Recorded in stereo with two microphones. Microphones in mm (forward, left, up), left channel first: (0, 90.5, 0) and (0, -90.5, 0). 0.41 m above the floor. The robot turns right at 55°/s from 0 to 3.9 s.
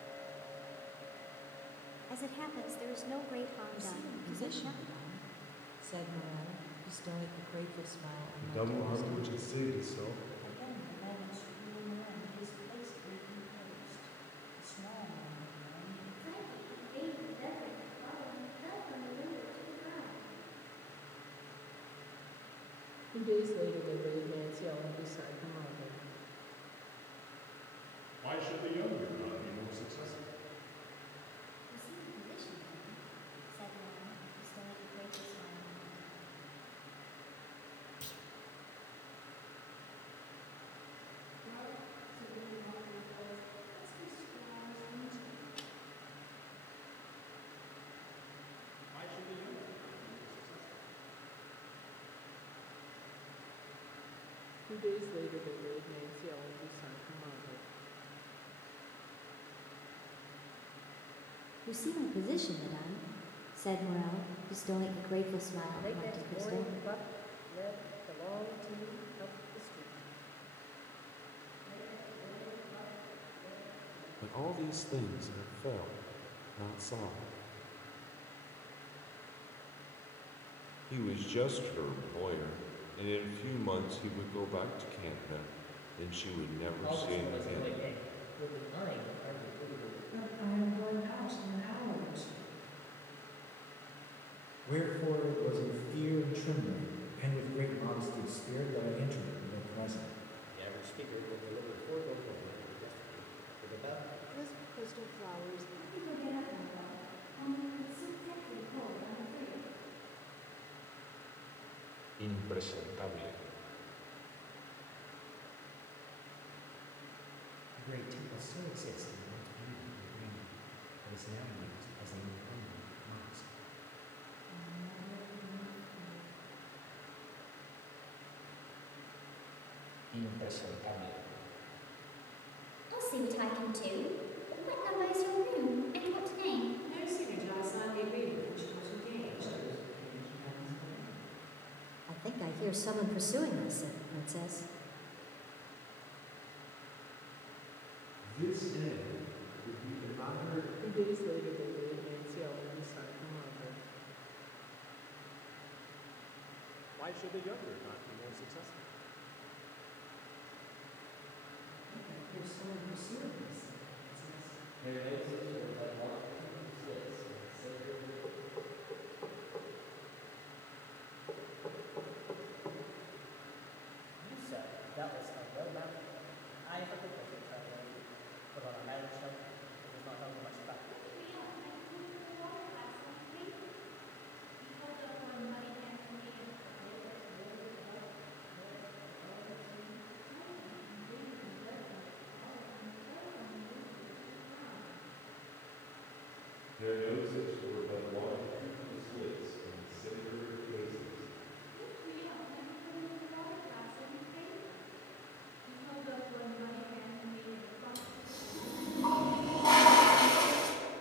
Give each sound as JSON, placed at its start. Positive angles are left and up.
{"t": 2.1, "sound": "a woman speaking", "side_deg": 15, "distance_m": 0.8}
{"t": 3.7, "sound": "a woman speaking", "side_deg": -35, "distance_m": 1.1}
{"t": 8.4, "sound": "a man speaking", "side_deg": 35, "distance_m": 1.8}
{"t": 10.4, "sound": "a woman speaking", "side_deg": 35, "distance_m": 2.0}
{"t": 16.2, "sound": "a woman speaking", "side_deg": -55, "distance_m": 6.0}
{"t": 23.1, "sound": "a woman speaking", "side_deg": -20, "distance_m": 1.3}
{"t": 28.2, "sound": "a man speaking", "side_deg": -55, "distance_m": 3.0}
{"t": 31.7, "sound": "a woman speaking", "side_deg": 5, "distance_m": 2.5}
{"t": 35.1, "sound": "a man speaking", "side_deg": 20, "distance_m": 1.4}
{"t": 38.0, "sound": "a clunk", "side_deg": 45, "distance_m": 1.0}
{"t": 41.4, "sound": "a woman speaking", "side_deg": -60, "distance_m": 4.5}
{"t": 45.6, "sound": "a man speaking", "side_deg": 5, "distance_m": 0.7}
{"t": 48.9, "sound": "a man speaking", "side_deg": 5, "distance_m": 4.0}
{"t": 54.7, "sound": "a woman speaking", "side_deg": -10, "distance_m": 0.7}
{"t": 61.7, "sound": "a woman speaking", "side_deg": 20, "distance_m": 0.8}
{"t": 65.8, "sound": "a woman speaking", "side_deg": 15, "distance_m": 1.2}
{"t": 71.7, "sound": "a woman speaking", "side_deg": 10, "distance_m": 4.5}
{"t": 74.2, "sound": "a man speaking", "side_deg": 35, "distance_m": 0.9}
{"t": 80.9, "sound": "a man speaking", "side_deg": 35, "distance_m": 1.0}
{"t": 86.8, "sound": "a man speaking", "side_deg": 50, "distance_m": 1.9}
{"t": 90.1, "sound": "a woman speaking", "side_deg": -75, "distance_m": 6.5}
{"t": 94.7, "sound": "a man speaking", "side_deg": 45, "distance_m": 1.5}
{"t": 100.5, "sound": "a man speaking", "side_deg": -40, "distance_m": 1.6}
{"t": 104.2, "sound": "a woman speaking", "side_deg": 5, "distance_m": 0.9}
{"t": 105.8, "sound": "a woman speaking", "side_deg": -50, "distance_m": 4.5}
{"t": 112.2, "sound": "a man speaking", "side_deg": -5, "distance_m": 1.3}
{"t": 117.8, "sound": "a man speaking", "side_deg": -50, "distance_m": 1.4}
{"t": 124.5, "sound": "a woman speaking", "side_deg": -70, "distance_m": 4.0}
{"t": 130.1, "sound": "a man speaking", "side_deg": -55, "distance_m": 1.8}
{"t": 132.9, "sound": "a woman speaking", "side_deg": 60, "distance_m": 2.5}
{"t": 136.8, "sound": "a woman speaking", "side_deg": 45, "distance_m": 4.0}
{"t": 139.2, "sound": "a man speaking", "side_deg": -80, "distance_m": 6.5}
{"t": 142.1, "sound": "a woman speaking", "side_deg": -20, "distance_m": 1.2}
{"t": 148.2, "sound": "a man speaking", "side_deg": -10, "distance_m": 3.0}
{"t": 150.8, "sound": "a woman speaking", "side_deg": -15, "distance_m": 1.4}
{"t": 157.0, "sound": "a man speaking", "side_deg": 15, "distance_m": 0.8}
{"t": 161.7, "sound": "a woman speaking", "side_deg": -25, "distance_m": 5.0}
{"t": 164.8, "sound": "a man speaking", "side_deg": -65, "distance_m": 2.5}
{"t": 168.2, "sound": "knocking", "side_deg": 10, "distance_m": 1.3}
{"t": 174.2, "sound": "a man speaking", "side_deg": -20, "distance_m": 2.0}
{"t": 180.9, "sound": "a woman speaking", "side_deg": -40, "distance_m": 5.5}
{"t": 186.8, "sound": "a woman speaking", "side_deg": -65, "distance_m": 3.0}
{"t": 190.2, "sound": "a woman speaking", "side_deg": -65, "distance_m": 5.0}
{"t": 196.8, "sound": "a man speaking", "side_deg": -65, "distance_m": 3.0}
{"t": 201.7, "sound": "a woman speaking", "side_deg": -75, "distance_m": 4.5}
{"t": 207.9, "sound": "a toilet flushing", "side_deg": 25, "distance_m": 1.8}